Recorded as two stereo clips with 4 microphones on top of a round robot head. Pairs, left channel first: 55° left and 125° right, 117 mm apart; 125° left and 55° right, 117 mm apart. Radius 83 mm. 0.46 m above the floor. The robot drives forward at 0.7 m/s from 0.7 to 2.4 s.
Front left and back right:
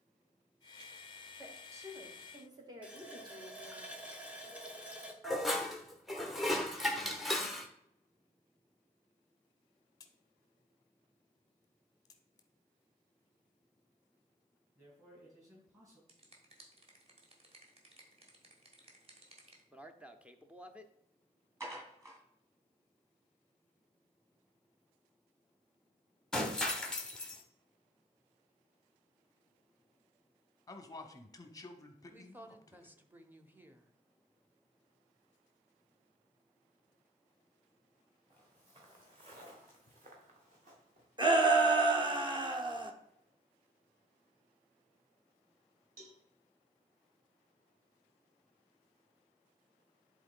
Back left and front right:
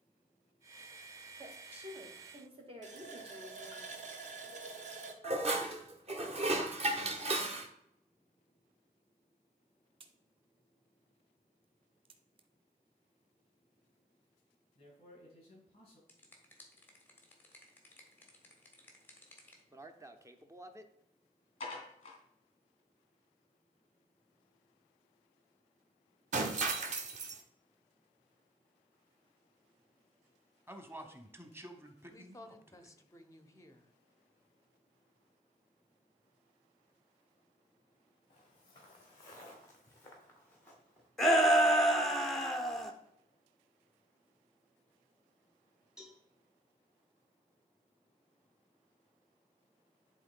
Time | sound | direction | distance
1.4 | a woman speaking | 60° right | 2.5 m
2.8 | a running tap | 50° right | 1.2 m
5.2 | dishes clattering | 40° right | 1.2 m
10.0 | a crack | 10° right | 0.7 m
14.8 | a man speaking | 170° left | 3.5 m
16.1 | a finger snap | 160° right | 1.6 m
19.7 | a man speaking | 60° right | 0.8 m
21.6 | dishes clattering | 165° left | 2 m
26.3 | breaking glass | 30° right | 1.1 m
30.7 | a man speaking | 10° left | 1.1 m
32.1 | a woman speaking | 170° left | 0.9 m
38.3 | footsteps | 175° left | 2 m
41.2 | a shout | 145° right | 1.5 m
46.0 | a cowbell | 140° right | 1.4 m